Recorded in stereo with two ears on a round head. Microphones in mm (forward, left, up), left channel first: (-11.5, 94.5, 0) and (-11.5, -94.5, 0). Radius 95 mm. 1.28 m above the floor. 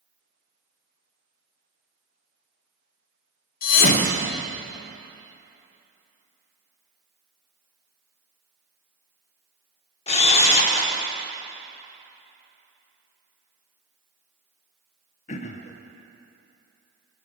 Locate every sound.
3.6 s a thud: 45° left (ahead or behind), 1.0 m
10.1 s a camera shutter: 30° left (ahead or behind), 0.9 m
15.3 s throat clearing: 35° left (ahead or behind), 0.5 m